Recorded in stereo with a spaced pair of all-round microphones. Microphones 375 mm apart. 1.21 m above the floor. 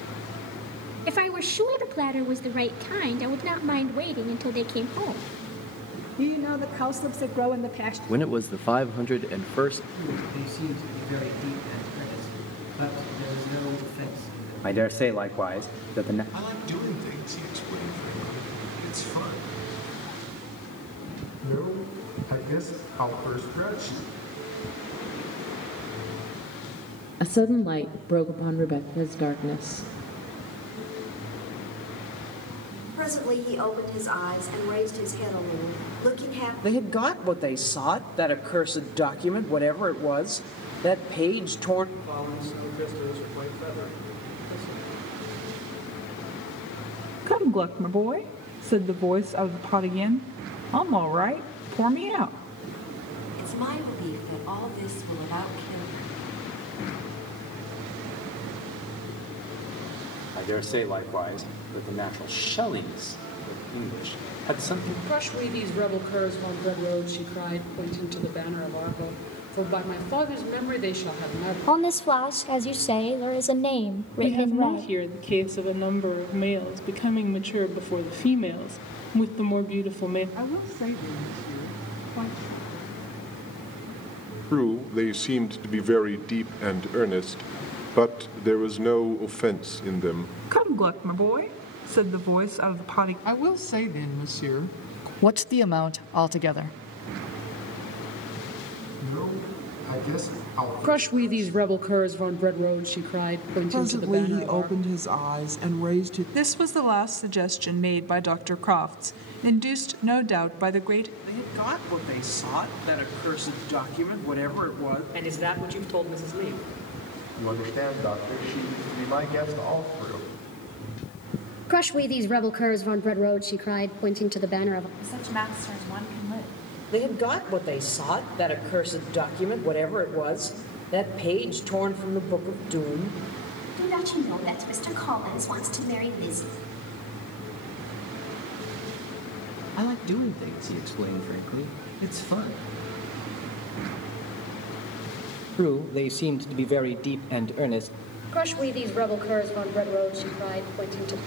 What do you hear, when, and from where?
1.1 s a woman speaking: 25° right (ahead or behind), 1.4 m
6.2 s a woman speaking: 30° right (ahead or behind), 1.8 m
8.1 s a man speaking: 5° left (ahead or behind), 0.8 m
9.9 s a man speaking: 45° left (ahead or behind), 7.5 m
14.6 s a man speaking: 5° left (ahead or behind), 1.7 m
16.3 s a man speaking: 75° left (ahead or behind), 5.5 m
21.4 s a man speaking: 75° left (ahead or behind), 4.5 m
27.2 s a woman speaking: 25° left (ahead or behind), 1.3 m
33.0 s a woman speaking: 50° left (ahead or behind), 5.5 m
36.6 s a woman speaking: 10° left (ahead or behind), 1.7 m
42.0 s a man speaking: 55° left (ahead or behind), 5 m
47.3 s a woman speaking: 15° right (ahead or behind), 1.2 m
53.4 s a woman speaking: 60° left (ahead or behind), 6.5 m
60.4 s a man speaking: 15° left (ahead or behind), 3.5 m
65.1 s a woman speaking: 25° left (ahead or behind), 5 m
71.7 s a woman speaking: 15° left (ahead or behind), 1.2 m
74.2 s a woman speaking: 20° left (ahead or behind), 2 m
80.3 s a woman speaking: 55° left (ahead or behind), 1.8 m
84.5 s a man speaking: centre (ahead or behind), 1.3 m
90.5 s a woman speaking: 50° right (ahead or behind), 1.0 m
93.2 s a woman speaking: 65° left (ahead or behind), 1.3 m
95.2 s a man speaking: 70° left (ahead or behind), 0.5 m
99.0 s a man speaking: 50° left (ahead or behind), 8 m
100.8 s a woman speaking: 25° right (ahead or behind), 1.4 m
103.7 s a woman speaking: 15° right (ahead or behind), 1.5 m
106.3 s a woman speaking: 85° right, 0.8 m
111.2 s a woman speaking: 75° left (ahead or behind), 2.5 m
115.1 s a man speaking: 25° right (ahead or behind), 4.5 m
117.4 s a man speaking: 50° left (ahead or behind), 6.5 m
121.7 s a woman speaking: 25° left (ahead or behind), 1.5 m
125.0 s a woman speaking: 5° left (ahead or behind), 8.5 m
126.9 s a woman speaking: 15° left (ahead or behind), 3.5 m
133.8 s a woman speaking: 65° left (ahead or behind), 7 m
139.8 s a man speaking: 75° left (ahead or behind), 1.9 m
145.6 s a man speaking: 15° left (ahead or behind), 1.4 m
148.3 s a woman speaking: 25° left (ahead or behind), 4.5 m